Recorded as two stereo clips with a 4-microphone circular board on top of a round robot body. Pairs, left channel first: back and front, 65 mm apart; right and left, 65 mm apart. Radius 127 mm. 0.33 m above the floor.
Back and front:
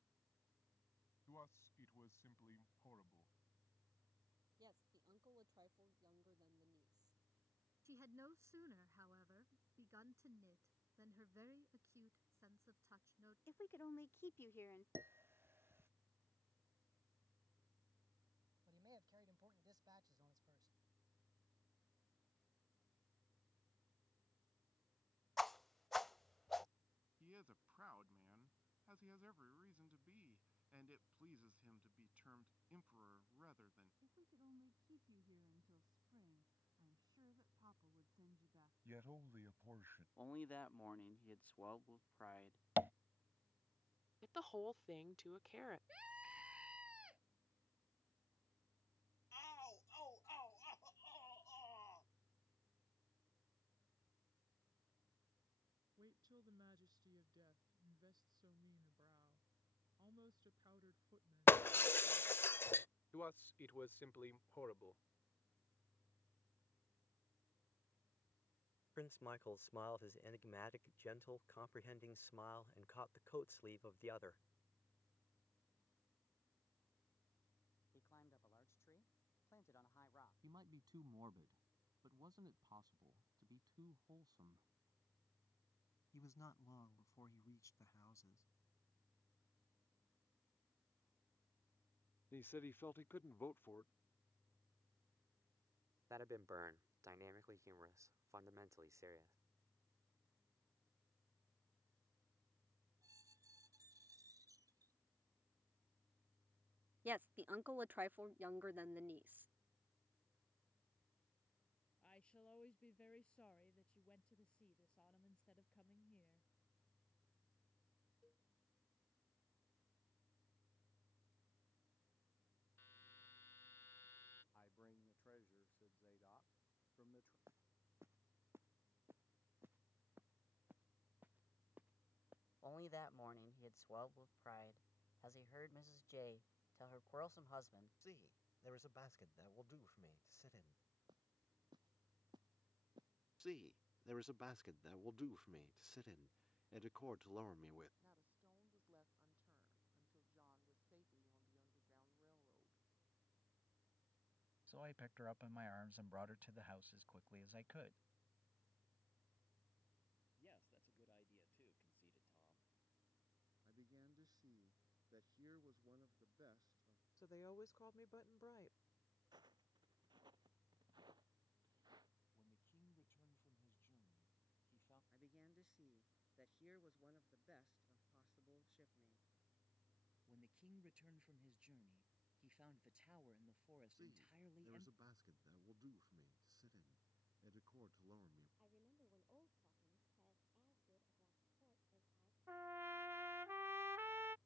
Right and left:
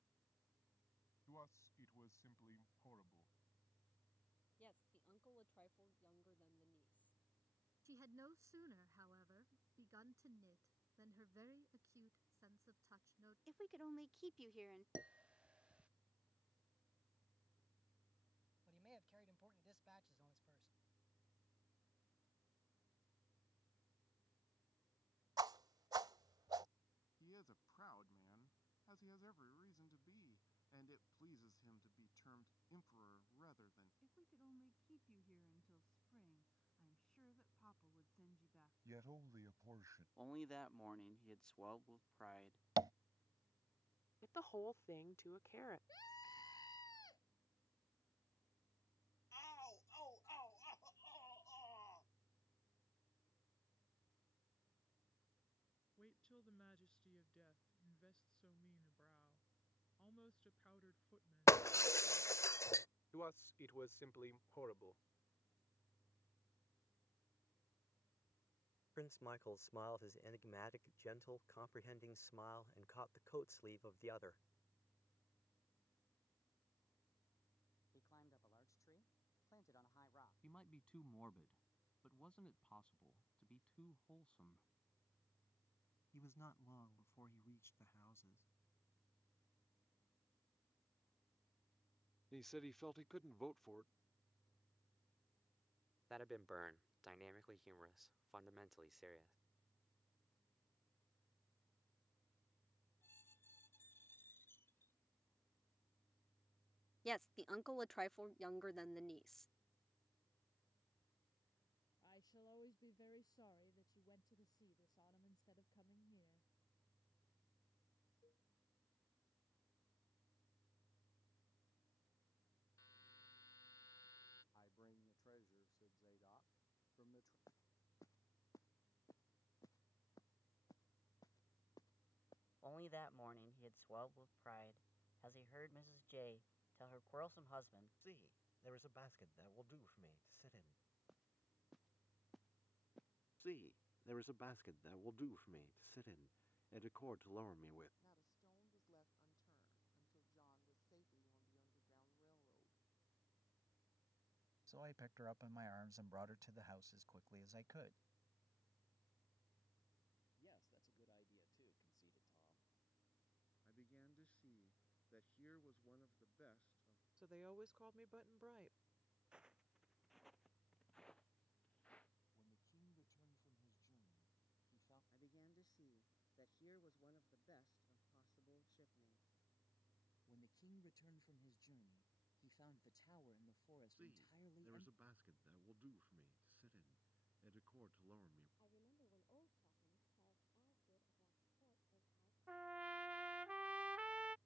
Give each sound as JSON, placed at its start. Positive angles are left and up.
{"t": 1.3, "sound": "a man speaking", "azimuth_deg": -130}
{"t": 4.6, "sound": "a woman speaking", "azimuth_deg": -25}
{"t": 7.8, "sound": "a woman speaking", "azimuth_deg": 45}
{"t": 13.5, "sound": "a woman speaking", "azimuth_deg": 175}
{"t": 14.9, "sound": "dishes clattering", "azimuth_deg": 25}
{"t": 18.7, "sound": "a man speaking", "azimuth_deg": 5}
{"t": 25.4, "sound": "a whoosh", "azimuth_deg": 95}
{"t": 27.2, "sound": "a man speaking", "azimuth_deg": -70}
{"t": 34.0, "sound": "a woman speaking", "azimuth_deg": -10}
{"t": 38.9, "sound": "a man speaking", "azimuth_deg": 55}
{"t": 40.2, "sound": "a man speaking", "azimuth_deg": -155}
{"t": 42.8, "sound": "tapping", "azimuth_deg": 60}
{"t": 44.2, "sound": "a woman speaking", "azimuth_deg": -85}
{"t": 45.9, "sound": "a scream", "azimuth_deg": -75}
{"t": 49.3, "sound": "a shout", "azimuth_deg": -135}
{"t": 56.0, "sound": "a woman speaking", "azimuth_deg": -15}
{"t": 61.5, "sound": "breaking glass", "azimuth_deg": -130}
{"t": 63.1, "sound": "a man speaking", "azimuth_deg": -130}
{"t": 69.0, "sound": "a man speaking", "azimuth_deg": -130}
{"t": 77.9, "sound": "a man speaking", "azimuth_deg": -130}
{"t": 80.4, "sound": "a man speaking", "azimuth_deg": -15}
{"t": 86.1, "sound": "a man speaking", "azimuth_deg": -140}
{"t": 92.3, "sound": "a man speaking", "azimuth_deg": -175}
{"t": 96.1, "sound": "a man speaking", "azimuth_deg": 0}
{"t": 103.0, "sound": "a squeak", "azimuth_deg": -35}
{"t": 107.0, "sound": "a woman speaking", "azimuth_deg": -10}
{"t": 112.0, "sound": "a woman speaking", "azimuth_deg": -105}
{"t": 118.2, "sound": "a cowbell", "azimuth_deg": -95}
{"t": 122.8, "sound": "a buzzer", "azimuth_deg": -125}
{"t": 124.5, "sound": "a man speaking", "azimuth_deg": -115}
{"t": 127.5, "sound": "footsteps", "azimuth_deg": -50}
{"t": 132.6, "sound": "a man speaking", "azimuth_deg": -145}
{"t": 138.0, "sound": "a man speaking", "azimuth_deg": -140}
{"t": 141.1, "sound": "footsteps", "azimuth_deg": 5}
{"t": 143.4, "sound": "a man speaking", "azimuth_deg": -75}
{"t": 148.0, "sound": "a woman speaking", "azimuth_deg": -65}
{"t": 154.7, "sound": "a man speaking", "azimuth_deg": 65}
{"t": 160.4, "sound": "a man speaking", "azimuth_deg": -115}
{"t": 163.7, "sound": "a man speaking", "azimuth_deg": -20}
{"t": 167.2, "sound": "a woman speaking", "azimuth_deg": 165}
{"t": 169.3, "sound": "footsteps", "azimuth_deg": 15}
{"t": 172.3, "sound": "a man speaking", "azimuth_deg": -125}
{"t": 175.1, "sound": "a man speaking", "azimuth_deg": -80}
{"t": 180.3, "sound": "a man speaking", "azimuth_deg": -75}
{"t": 183.9, "sound": "a man speaking", "azimuth_deg": 25}
{"t": 188.6, "sound": "a woman speaking", "azimuth_deg": -80}
{"t": 192.5, "sound": "a trumpet", "azimuth_deg": 25}